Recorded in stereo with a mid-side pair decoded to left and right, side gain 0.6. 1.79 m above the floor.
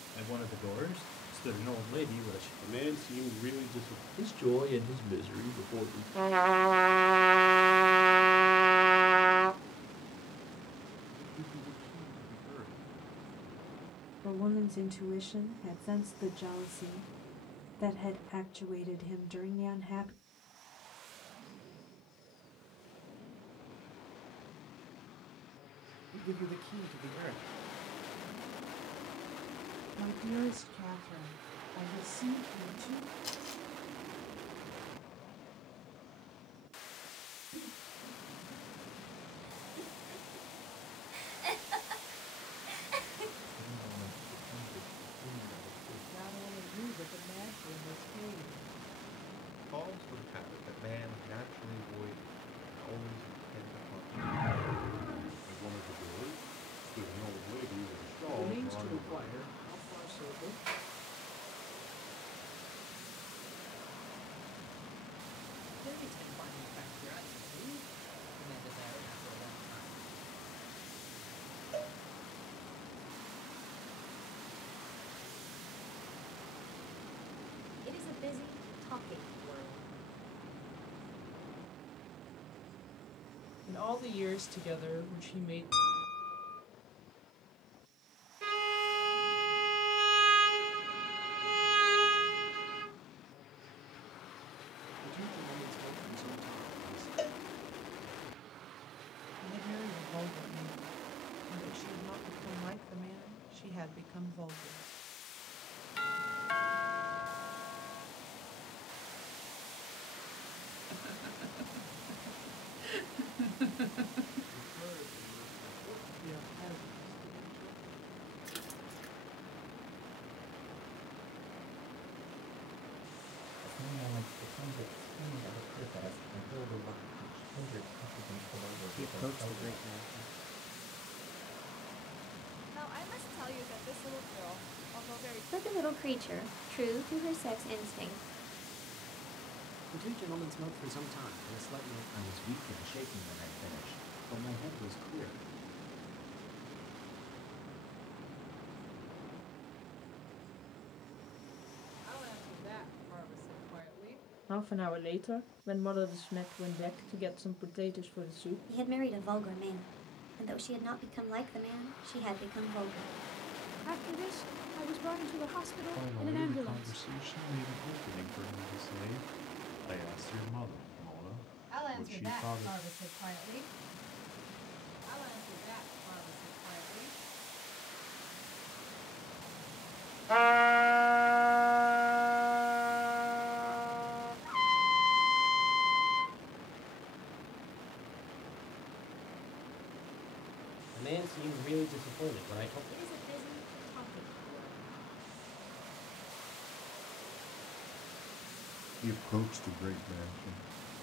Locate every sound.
0.1 s a man speaking: 60° left, 0.7 m
2.6 s a man speaking: 35° left, 0.8 m
4.2 s a man speaking: 25° left, 0.9 m
6.2 s a trumpet: 25° right, 0.5 m
11.2 s a man speaking: 25° right, 0.7 m
14.2 s a woman speaking: 20° left, 0.8 m
26.1 s a man speaking: 65° right, 0.6 m
30.0 s a woman speaking: 65° right, 0.9 m
33.2 s crumpling: 40° left, 1.5 m
37.5 s a giggle: 60° right, 1.5 m
43.4 s a man speaking: 10° left, 0.9 m
46.1 s a woman speaking: 5° right, 0.6 m
49.7 s a man speaking: 40° left, 1.2 m
54.1 s a whoosh: 55° left, 1.0 m
55.5 s a man speaking: 40° left, 0.8 m
58.3 s a man speaking: 40° left, 1.0 m
60.7 s a clap: 70° right, 1.1 m
65.8 s a man speaking: 55° right, 1.2 m
71.7 s a cowbell: 60° right, 1.4 m
77.8 s a woman speaking: 50° right, 1.1 m
83.7 s a woman speaking: 40° left, 1.3 m
85.7 s a piano: 40° left, 1.2 m
88.4 s a violin: 65° right, 1.4 m
95.0 s a man speaking: 60° right, 0.7 m
97.2 s a cowbell: 30° left, 0.5 m
99.4 s a woman speaking: 25° right, 1.0 m
106.0 s a doorbell: 45° left, 1.3 m
110.9 s laughter: 45° right, 1.2 m
114.5 s a man speaking: 5° left, 1.0 m
116.2 s a man speaking: 35° right, 0.8 m
118.5 s a splash: 25° right, 0.7 m
123.6 s a man speaking: 60° right, 1.5 m
129.0 s a man speaking: 5° left, 0.5 m
132.7 s a woman speaking: 10° left, 0.6 m
135.5 s a woman speaking: 10° right, 0.7 m
139.9 s a man speaking: 35° right, 0.8 m
142.1 s a man speaking: 45° left, 0.9 m
152.1 s a woman speaking: 40° right, 1.0 m
154.5 s a woman speaking: 45° left, 0.6 m
158.7 s a woman speaking: 40° right, 1.1 m
163.8 s a woman speaking: 15° left, 0.6 m
165.9 s a man speaking: 20° left, 1.2 m
171.7 s a woman speaking: 60° right, 1.6 m
175.1 s a woman speaking: 65° right, 1.5 m
180.3 s a trumpet: 5° right, 1.0 m
184.4 s a trumpet: 15° left, 0.5 m
190.9 s a man speaking: 55° left, 1.2 m
192.9 s a woman speaking: 70° left, 0.8 m
199.0 s a man speaking: 50° left, 0.8 m